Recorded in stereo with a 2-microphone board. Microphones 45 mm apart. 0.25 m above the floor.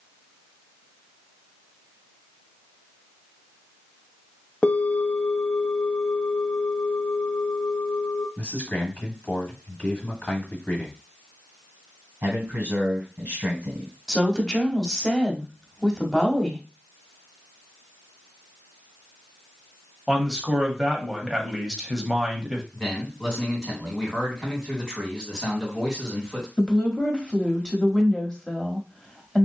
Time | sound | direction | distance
4.6 | a bell | 35° left (ahead or behind) | 0.6 m
8.4 | a man speaking | 40° left (ahead or behind) | 1.5 m
12.2 | a man speaking | 45° right (ahead or behind) | 2 m
14.1 | a woman speaking | 15° left (ahead or behind) | 1.0 m
20.1 | a man speaking | 5° right (ahead or behind) | 0.9 m
22.7 | a man speaking | 15° left (ahead or behind) | 2.0 m
26.6 | a woman speaking | 20° left (ahead or behind) | 1.1 m